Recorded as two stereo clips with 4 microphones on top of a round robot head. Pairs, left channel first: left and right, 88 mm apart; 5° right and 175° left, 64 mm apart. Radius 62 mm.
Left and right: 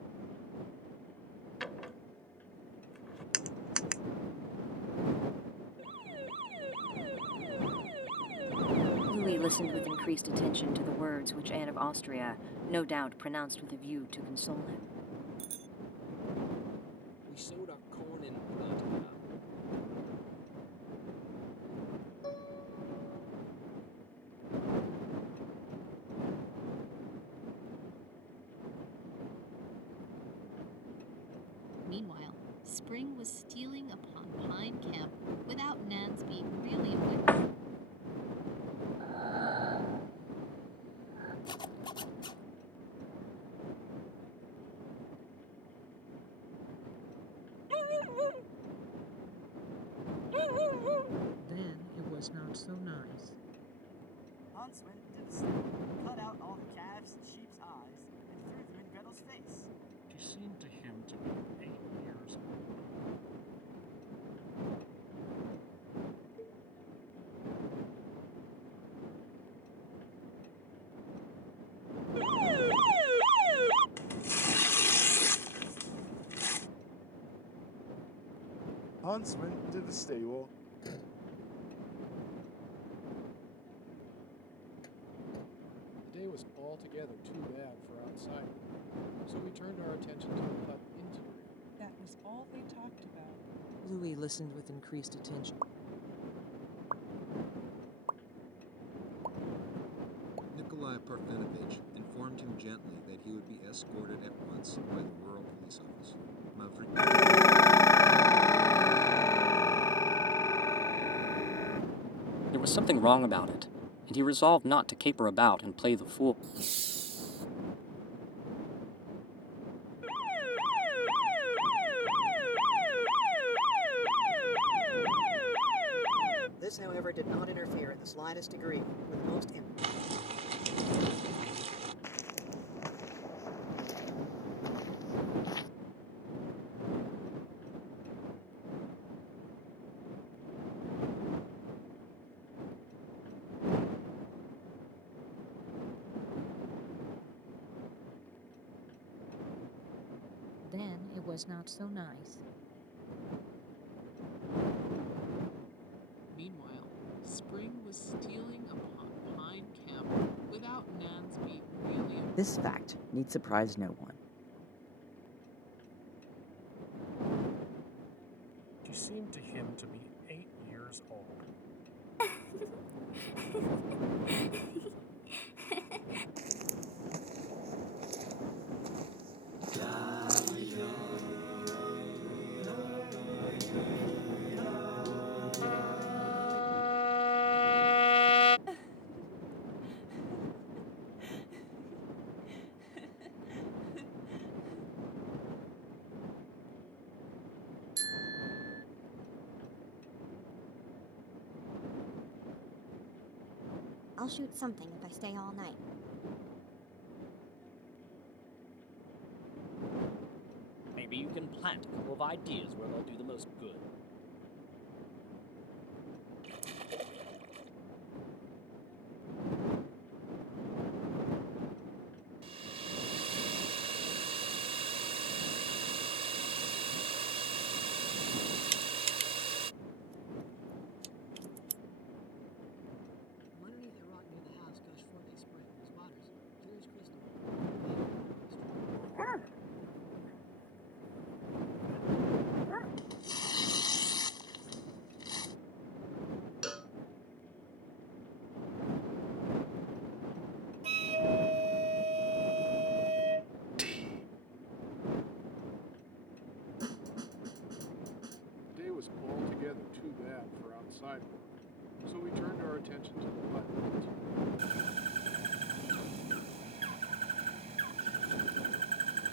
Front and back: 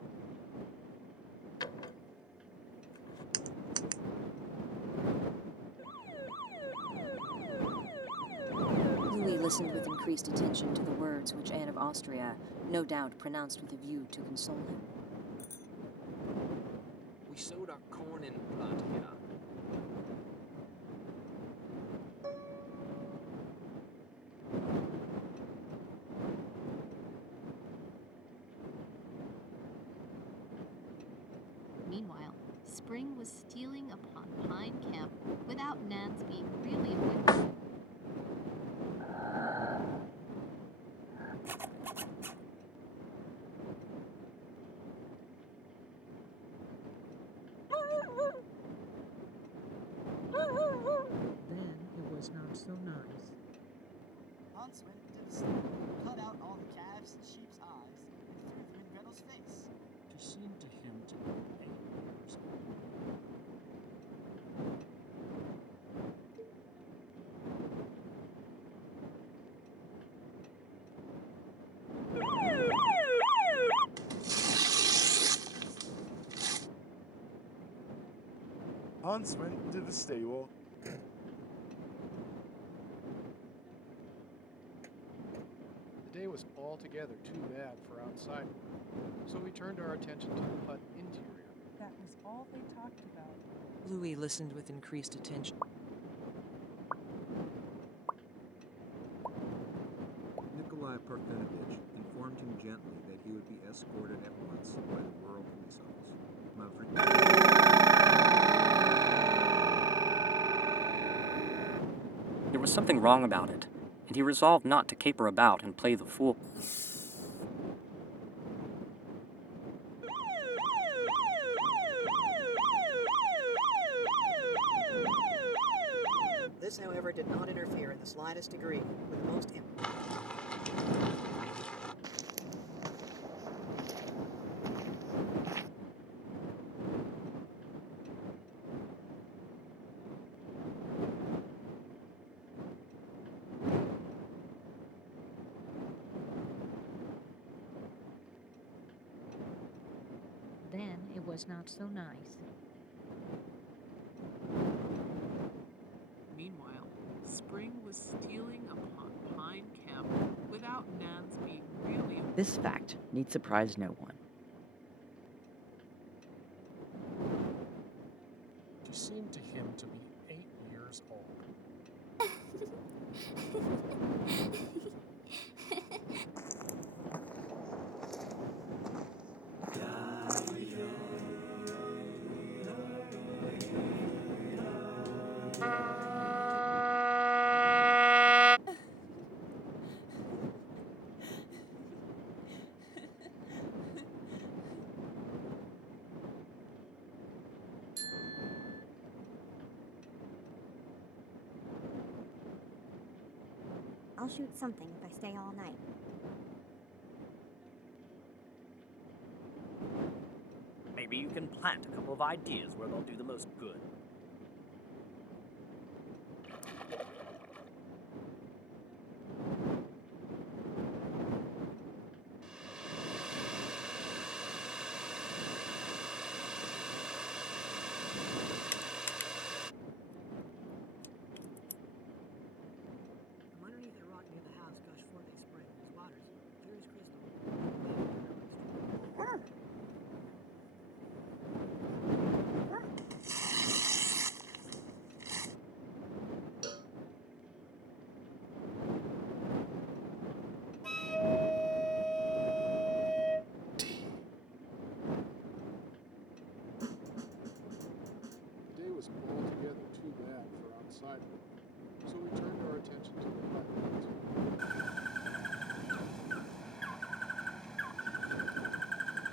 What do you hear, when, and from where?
1.6 s a drawer: straight ahead
3.3 s crushing: 170° right
5.8 s an alarm: 55° right
9.1 s a woman speaking: 165° left
15.4 s a bicycle bell: 70° right
17.3 s a man speaking: 95° left
22.2 s a piano: 130° left
31.9 s a woman speaking: 95° right
37.3 s a door slam: 15° left
39.0 s breathing: 120° right
41.5 s a zipper: 125° left
47.7 s a dog barking: 55° right
51.4 s a woman speaking: 130° right
54.5 s a man speaking: 155° left
60.1 s a man speaking: 165° right
66.4 s a cowbell: 155° left
72.2 s an alarm: 65° right
74.0 s tearing paper: 155° left
79.0 s a man speaking: 35° left
80.8 s a door slam: 130° left
86.0 s a man speaking: 70° left
91.8 s a woman speaking: 70° right
93.8 s a woman speaking: 95° left
95.6 s a pop: 75° right
100.5 s a man speaking: 115° right
107.0 s dishes clattering: 145° left
112.5 s a man speaking: 120° left
116.4 s laughter: 70° right
120.0 s an alarm: 165° left
126.6 s a man speaking: 140° left
129.8 s frying: 85° right
132.0 s footsteps: 150° left; by 135.7 s 135° left
150.6 s a woman speaking: 75° right
156.3 s a woman speaking: 115° left
162.4 s a man speaking: 110° left
168.8 s a man speaking: 155° left
172.2 s a giggle: 155° left
176.4 s footsteps: 70° right; by 180.6 s 120° right
179.7 s singing: 135° right
185.6 s a trumpet: 105° left
188.7 s a giggle: 5° left
198.0 s a bicycle bell: 135° right
204.2 s a woman speaking: 125° right
211.0 s a man speaking: 50° left
216.4 s a splash: 80° right
222.4 s a hair dryer: 100° right
228.7 s crushing: 75° right
233.5 s a man speaking: 120° left
238.9 s a dog barking: 165° left
243.0 s tearing paper: 130° left
246.6 s a cowbell: 170° right
250.8 s a flute: 90° right
253.8 s whispering: 170° right
256.8 s a snare drum: 130° right
258.7 s a man speaking: 160° right
264.6 s a bird: 90° right